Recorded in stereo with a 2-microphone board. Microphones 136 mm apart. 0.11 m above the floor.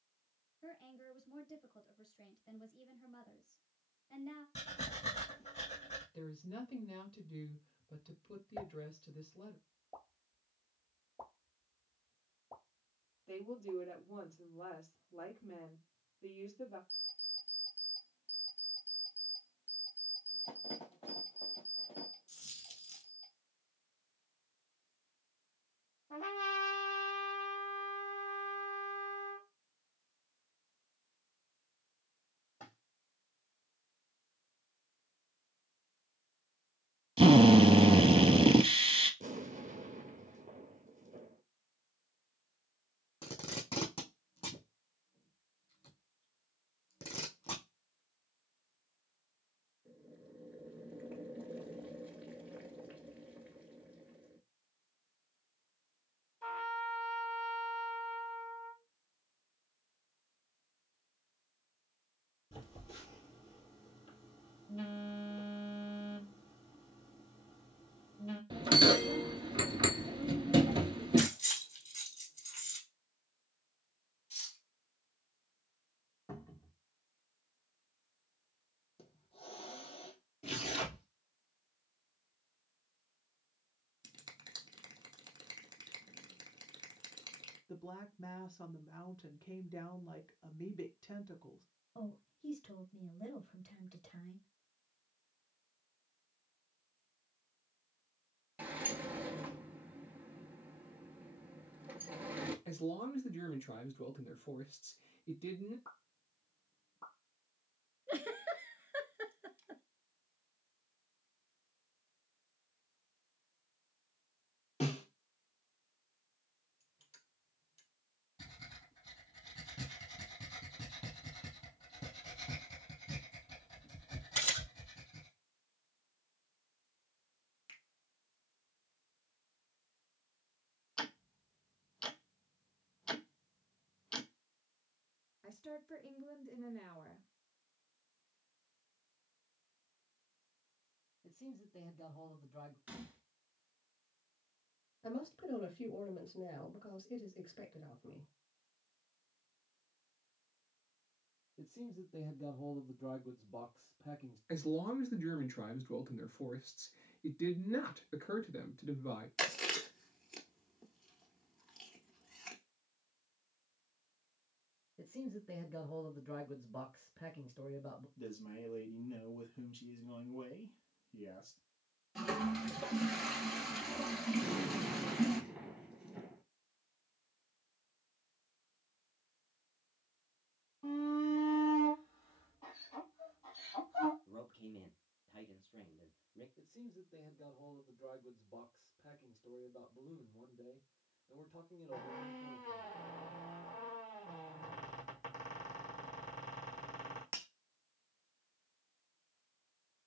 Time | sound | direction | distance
0.6 | a woman speaking | 30° left (ahead or behind) | 1.6 m
4.5 | breathing | 55° left (ahead or behind) | 1.0 m
6.1 | a woman speaking | 40° left (ahead or behind) | 2.5 m
8.6 | a pop | 10° right (ahead or behind) | 1.3 m
13.3 | a woman speaking | 50° left (ahead or behind) | 3 m
16.9 | an alarm clock | 50° left (ahead or behind) | 1.8 m
22.3 | a dropped coin | 65° left (ahead or behind) | 1.0 m
26.1 | a trumpet | 65° left (ahead or behind) | 1.3 m
32.6 | a splash | 65° left (ahead or behind) | 3 m
37.2 | a drill | 45° right (ahead or behind) | 0.8 m
39.2 | an explosion | 80° right | 0.7 m
43.2 | tape being pulled | 45° left (ahead or behind) | 1.7 m
49.9 | boiling | 10° right (ahead or behind) | 1.0 m
56.4 | a trumpet | 5° left (ahead or behind) | 1.7 m
62.5 | a phone buzzing | 40° left (ahead or behind) | 3 m
68.5 | a bell | 35° right (ahead or behind) | 0.7 m
71.2 | keys jangling | 70° left (ahead or behind) | 2.5 m
74.3 | cutlery clinking | 50° left (ahead or behind) | 1.3 m
76.3 | a cupboard door | 20° left (ahead or behind) | 1.1 m
79.0 | a hiss | 45° left (ahead or behind) | 0.7 m
80.4 | tearing paper | 55° left (ahead or behind) | 1.8 m
84.0 | a finger snap | 35° right (ahead or behind) | 1.0 m
87.7 | a woman speaking | 30° left (ahead or behind) | 1.2 m
92.0 | a woman speaking | 60° left (ahead or behind) | 2.5 m
98.6 | a sliding door | 15° right (ahead or behind) | 0.8 m
102.7 | a man speaking | 50° left (ahead or behind) | 2.5 m
105.8 | a pop | 25° left (ahead or behind) | 1.5 m
108.1 | a giggle | 15° right (ahead or behind) | 0.6 m
114.8 | a snare drum | 55° left (ahead or behind) | 2.5 m
116.8 | crushing | 45° left (ahead or behind) | 3 m
118.4 | breathing | 50° left (ahead or behind) | 3 m
124.3 | a camera shutter | 65° left (ahead or behind) | 3.5 m
127.7 | a finger snap | 40° left (ahead or behind) | 1.3 m
131.0 | ticking | 5° left (ahead or behind) | 0.6 m
135.4 | a woman speaking | centre (ahead or behind) | 1.7 m
141.2 | a man speaking | 60° left (ahead or behind) | 2 m
142.9 | a gunshot | 10° right (ahead or behind) | 1.0 m
145.0 | a woman speaking | 40° left (ahead or behind) | 2 m
151.6 | a man speaking | 50° left (ahead or behind) | 2.5 m
154.5 | a man speaking | 20° left (ahead or behind) | 1.2 m
159.4 | chewing | 5° left (ahead or behind) | 1.4 m
165.0 | a man speaking | 10° left (ahead or behind) | 1.2 m
168.2 | a man speaking | 45° left (ahead or behind) | 2.5 m
172.2 | a toilet flushing | centre (ahead or behind) | 1.3 m
174.4 | an explosion | 5° right (ahead or behind) | 0.9 m
180.8 | a shout | 45° left (ahead or behind) | 2.5 m
184.3 | a man speaking | 40° left (ahead or behind) | 3 m
186.6 | a man speaking | 55° left (ahead or behind) | 3 m
191.9 | a squeak | 75° left (ahead or behind) | 1.7 m
197.3 | breaking glass | 20° right (ahead or behind) | 0.7 m